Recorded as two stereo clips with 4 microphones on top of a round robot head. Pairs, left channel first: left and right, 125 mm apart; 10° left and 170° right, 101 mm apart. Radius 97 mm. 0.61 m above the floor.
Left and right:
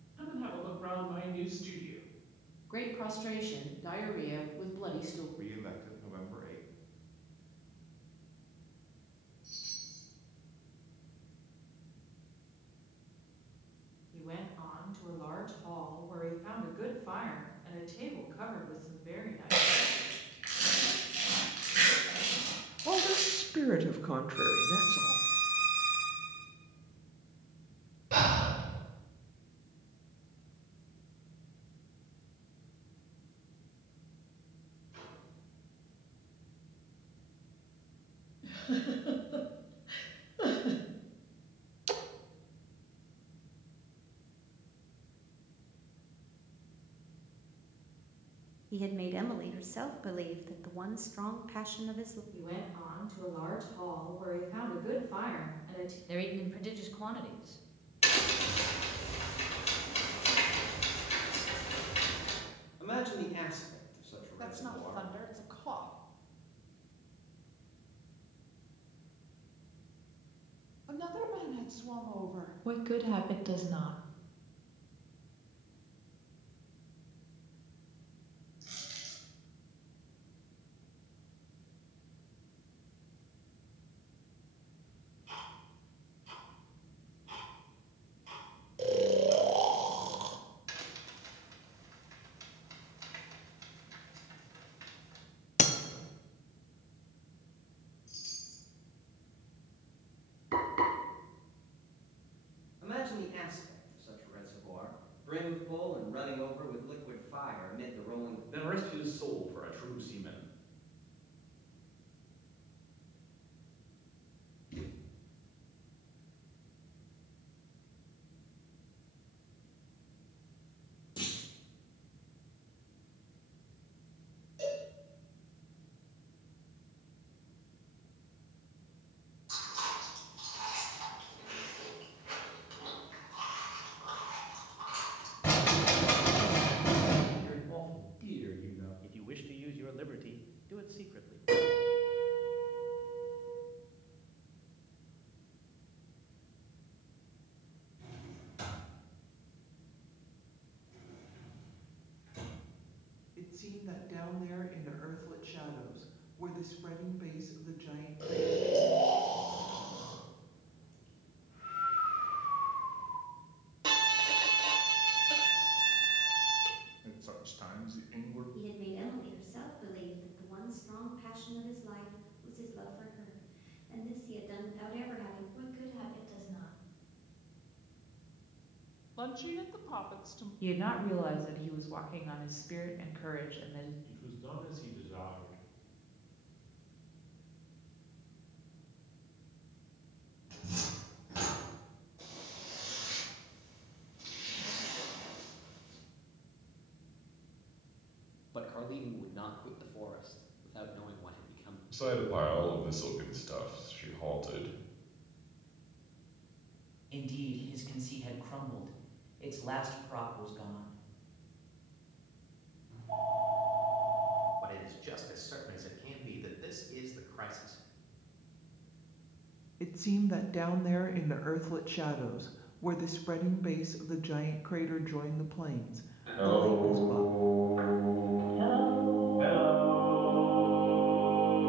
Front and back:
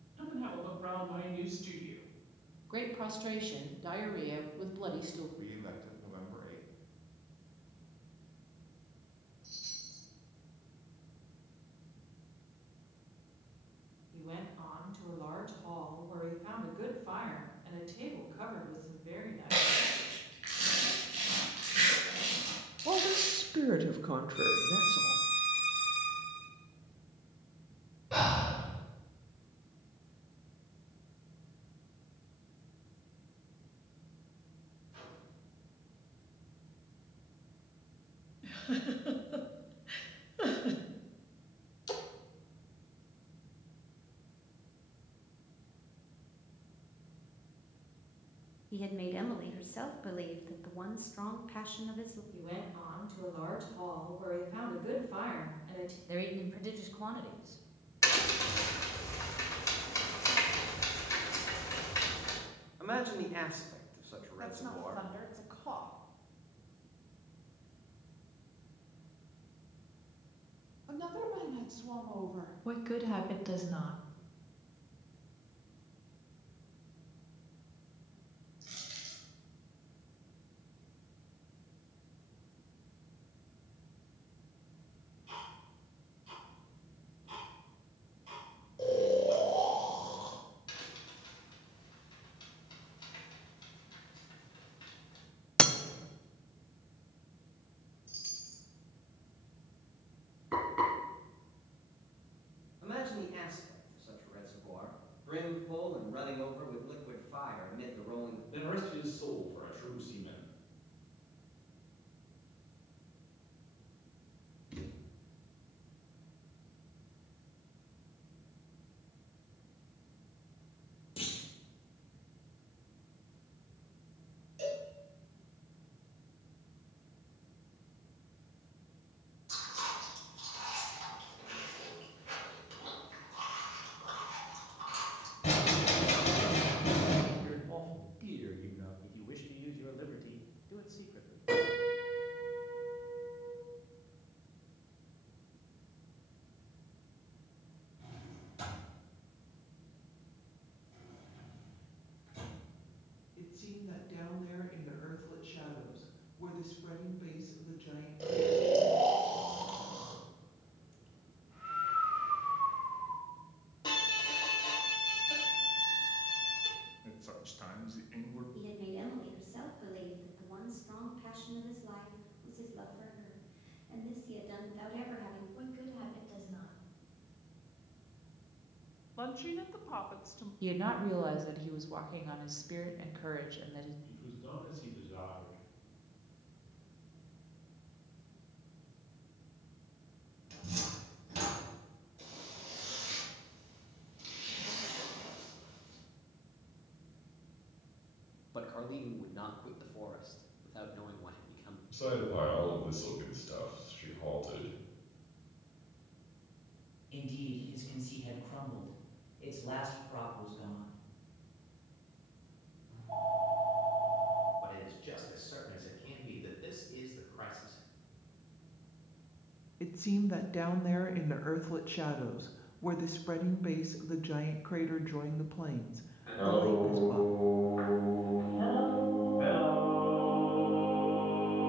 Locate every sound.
0.2 s a woman speaking: 170° right, 3 m
2.7 s a woman speaking: 155° left, 1.3 m
5.4 s a man speaking: 160° right, 1.2 m
9.4 s a chime: 170° right, 3.5 m
14.1 s a woman speaking: 175° left, 1.8 m
19.5 s crushing: 130° right, 1.7 m
22.9 s a woman speaking: 175° right, 0.7 m
24.4 s a violin: 20° right, 1.6 m
28.1 s breathing: 80° right, 1.2 m
34.9 s a microwave: 120° right, 3.5 m
38.4 s a giggle: 85° left, 1.1 m
41.9 s a splash: 55° right, 0.5 m
48.7 s a woman speaking: 40° right, 0.8 m
52.3 s a woman speaking: 150° right, 2 m
56.1 s a man speaking: straight behind, 0.9 m
58.0 s a crack: 65° left, 1.9 m
62.8 s a man speaking: 120° left, 1.2 m
64.4 s a woman speaking: 125° right, 1.0 m
70.9 s a woman speaking: 135° right, 0.9 m
72.7 s a woman speaking: 80° right, 0.7 m
78.6 s crushing: 140° right, 1.6 m
84.8 s ticking: 130° right, 3 m
88.8 s snoring: 55° right, 0.7 m
90.7 s a crack: 30° right, 1.3 m
95.6 s breaking glass: 90° left, 0.6 m
98.1 s a chime: 120° left, 1.1 m
100.5 s frying: 90° right, 3 m
102.8 s a man speaking: 135° right, 3 m
108.5 s a man speaking: 15° right, 1.9 m
114.7 s a thud: 110° left, 2.0 m
121.2 s a clunk: 35° left, 1.3 m
124.6 s a cowbell: 155° right, 2 m
129.5 s chewing: 145° right, 3 m
135.4 s a rattle: 15° left, 1.9 m
137.4 s a man speaking: 140° left, 1.2 m
139.0 s a man speaking: 20° right, 0.9 m
141.5 s a piano: 90° right, 2.5 m
148.0 s a drawer: 130° right, 3 m
153.4 s a woman speaking: 20° right, 1.8 m
158.2 s snoring: 110° left, 2 m
163.8 s a violin: 35° right, 0.8 m
167.0 s a man speaking: 85° right, 1.1 m
168.5 s a woman speaking: straight behind, 2.5 m
175.5 s a woman speaking: 105° right, 3 m
179.2 s a woman speaking: 60° left, 0.8 m
180.6 s a woman speaking: 155° left, 0.8 m
184.0 s a man speaking: 30° left, 1.8 m
190.5 s a cupboard door: 165° right, 1.9 m
192.2 s a zipper: 160° right, 2 m
198.5 s a man speaking: 45° left, 0.9 m
201.9 s a man speaking: straight ahead, 2.5 m
207.1 s a man speaking: straight ahead, 2.5 m
212.9 s a phone ringing: 120° right, 1.3 m
214.6 s a man speaking: 30° right, 1.5 m
219.8 s a woman speaking: 45° left, 0.6 m
226.3 s singing: 60° right, 2.5 m